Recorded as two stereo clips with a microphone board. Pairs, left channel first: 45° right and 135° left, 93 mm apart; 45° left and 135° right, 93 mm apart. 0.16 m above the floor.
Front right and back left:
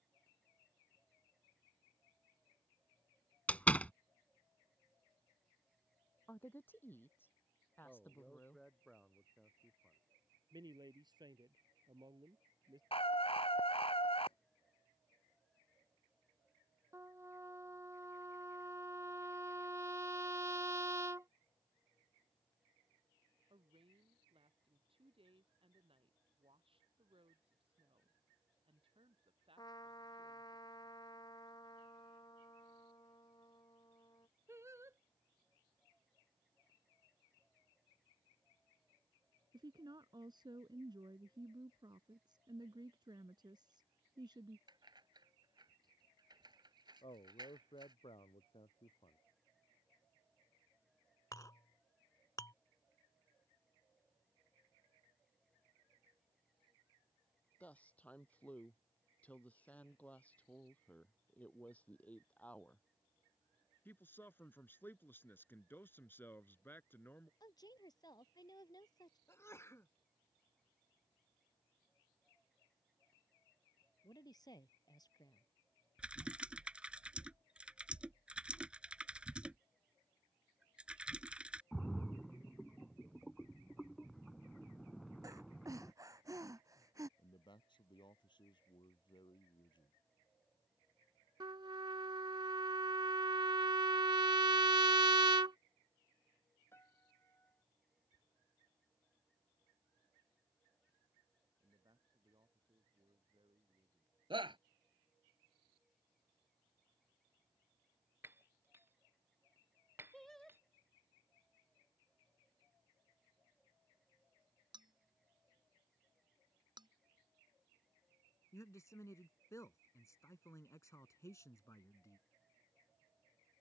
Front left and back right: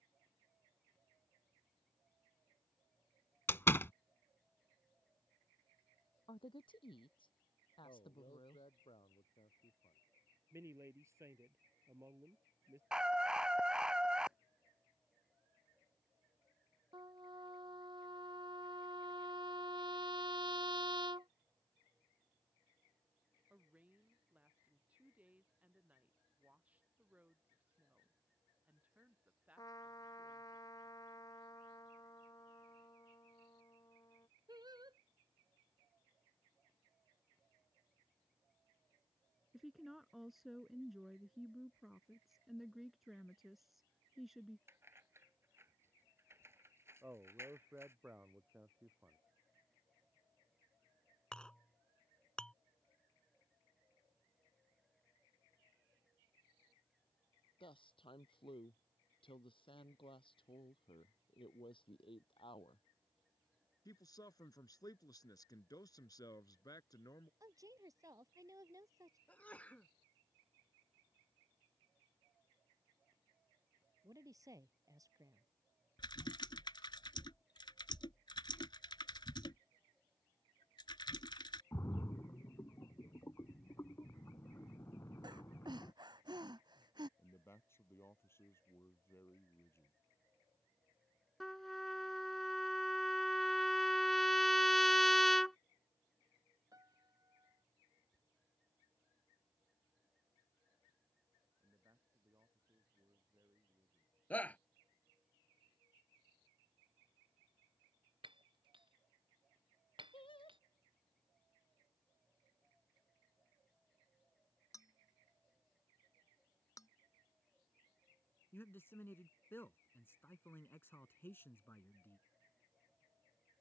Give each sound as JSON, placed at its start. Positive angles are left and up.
{"t": 3.5, "sound": "a door slam", "azimuth_deg": 15}
{"t": 6.3, "sound": "a woman speaking", "azimuth_deg": 20}
{"t": 7.8, "sound": "a man speaking", "azimuth_deg": 40}
{"t": 10.5, "sound": "a man speaking", "azimuth_deg": 170}
{"t": 12.9, "sound": "a scream", "azimuth_deg": -55}
{"t": 16.9, "sound": "a trumpet", "azimuth_deg": -165}
{"t": 23.5, "sound": "a woman speaking", "azimuth_deg": 150}
{"t": 29.6, "sound": "a trumpet", "azimuth_deg": -5}
{"t": 34.5, "sound": "singing", "azimuth_deg": -170}
{"t": 39.5, "sound": "a woman speaking", "azimuth_deg": 135}
{"t": 44.7, "sound": "keys jangling", "azimuth_deg": 165}
{"t": 47.0, "sound": "a man speaking", "azimuth_deg": -60}
{"t": 51.3, "sound": "a clink", "azimuth_deg": -30}
{"t": 57.6, "sound": "a woman speaking", "azimuth_deg": 30}
{"t": 63.9, "sound": "a man speaking", "azimuth_deg": 15}
{"t": 67.4, "sound": "a woman speaking", "azimuth_deg": -85}
{"t": 69.3, "sound": "a sneeze", "azimuth_deg": -15}
{"t": 74.0, "sound": "a man speaking", "azimuth_deg": -90}
{"t": 76.0, "sound": "typing on a keyboard", "azimuth_deg": 60}
{"t": 81.7, "sound": "a splash", "azimuth_deg": 40}
{"t": 85.2, "sound": "breathing", "azimuth_deg": -175}
{"t": 87.2, "sound": "a man speaking", "azimuth_deg": -15}
{"t": 91.4, "sound": "a trumpet", "azimuth_deg": 130}
{"t": 96.7, "sound": "a piano", "azimuth_deg": -105}
{"t": 98.1, "sound": "whispering", "azimuth_deg": 180}
{"t": 101.6, "sound": "a man speaking", "azimuth_deg": 170}
{"t": 104.3, "sound": "a shout", "azimuth_deg": 115}
{"t": 108.2, "sound": "breaking glass", "azimuth_deg": -160}
{"t": 110.1, "sound": "singing", "azimuth_deg": 40}
{"t": 114.7, "sound": "a bell", "azimuth_deg": 100}
{"t": 118.5, "sound": "a man speaking", "azimuth_deg": -10}